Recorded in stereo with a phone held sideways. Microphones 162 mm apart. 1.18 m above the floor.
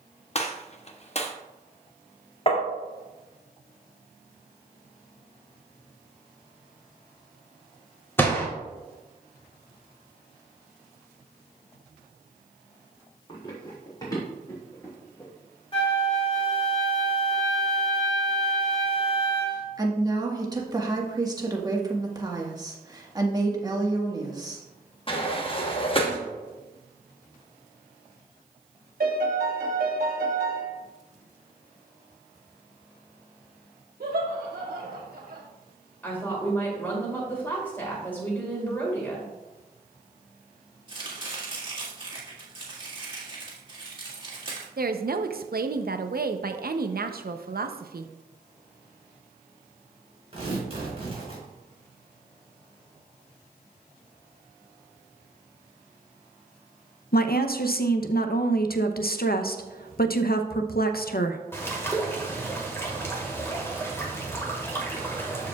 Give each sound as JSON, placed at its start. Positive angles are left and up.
{"t": 0.3, "sound": "a gunshot", "side_deg": 40, "distance_m": 0.7}
{"t": 2.5, "sound": "tapping", "side_deg": 40, "distance_m": 2.5}
{"t": 8.2, "sound": "a gunshot", "side_deg": 15, "distance_m": 2.5}
{"t": 13.3, "sound": "running footsteps", "side_deg": 30, "distance_m": 3.5}
{"t": 15.7, "sound": "a flute", "side_deg": 35, "distance_m": 2.5}
{"t": 19.8, "sound": "a woman speaking", "side_deg": -25, "distance_m": 1.4}
{"t": 25.1, "sound": "a sliding door", "side_deg": 35, "distance_m": 1.1}
{"t": 29.0, "sound": "a piano", "side_deg": -65, "distance_m": 1.9}
{"t": 34.0, "sound": "laughter", "side_deg": -65, "distance_m": 1.2}
{"t": 36.0, "sound": "a woman speaking", "side_deg": 10, "distance_m": 3.0}
{"t": 40.9, "sound": "chopping", "side_deg": -30, "distance_m": 1.8}
{"t": 44.8, "sound": "a woman speaking", "side_deg": -70, "distance_m": 0.6}
{"t": 50.3, "sound": "tearing paper", "side_deg": -40, "distance_m": 4.0}
{"t": 57.1, "sound": "a woman speaking", "side_deg": 70, "distance_m": 0.6}
{"t": 61.5, "sound": "a bird", "side_deg": 15, "distance_m": 1.5}